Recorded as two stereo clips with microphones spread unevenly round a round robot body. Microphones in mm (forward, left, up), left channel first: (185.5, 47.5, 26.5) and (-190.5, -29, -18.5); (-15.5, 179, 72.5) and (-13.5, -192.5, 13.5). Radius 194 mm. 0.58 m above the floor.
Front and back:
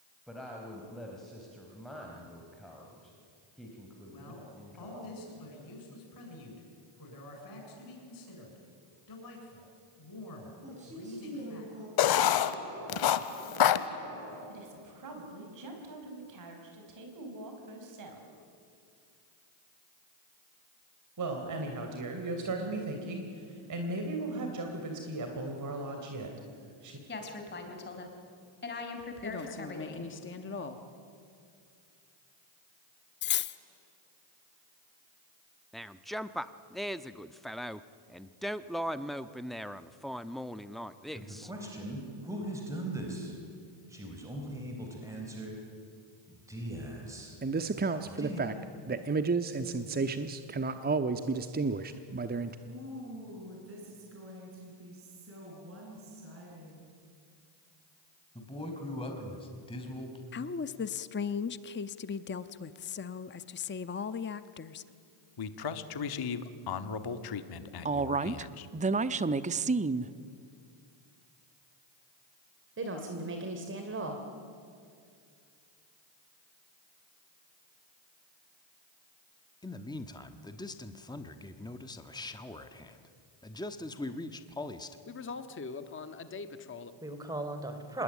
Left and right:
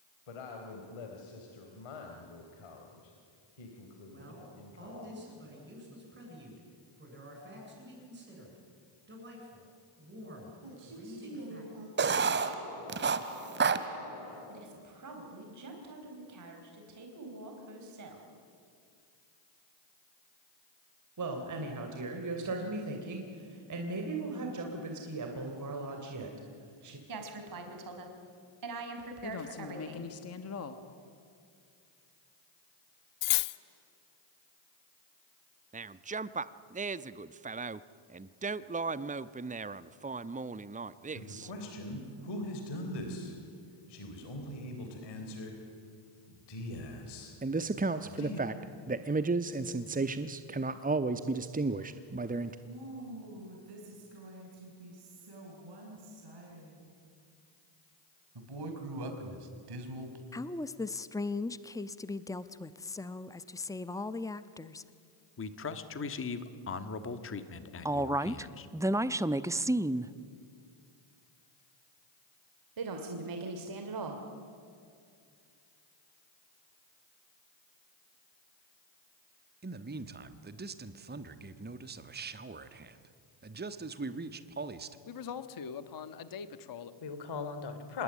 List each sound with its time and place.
0.3 s a woman speaking: 100° left, 3 m
4.1 s a man speaking: 30° right, 8 m
10.6 s a woman speaking: 95° right, 5 m
12.0 s writing: 25° right, 1.1 m
14.5 s a woman speaking: 130° right, 4 m
21.2 s a woman speaking: 125° right, 3 m
27.1 s a woman speaking: 55° right, 4 m
29.2 s a woman speaking: 55° left, 1.4 m
33.2 s cutlery clinking: 75° left, 0.7 m
35.7 s a man speaking: 90° right, 0.6 m
41.1 s a man speaking: 110° left, 4 m
47.4 s a man speaking: 130° right, 0.8 m
52.6 s a woman speaking: 110° right, 6 m
58.4 s a man speaking: 65° right, 3.5 m
60.3 s a woman speaking: straight ahead, 0.8 m
65.4 s a man speaking: 35° left, 1.5 m
67.8 s a woman speaking: 140° right, 0.6 m
72.8 s a woman speaking: 110° right, 2 m
79.6 s a man speaking: 70° right, 1.1 m
85.1 s a man speaking: 70° left, 1.3 m
87.0 s a woman speaking: 115° left, 3 m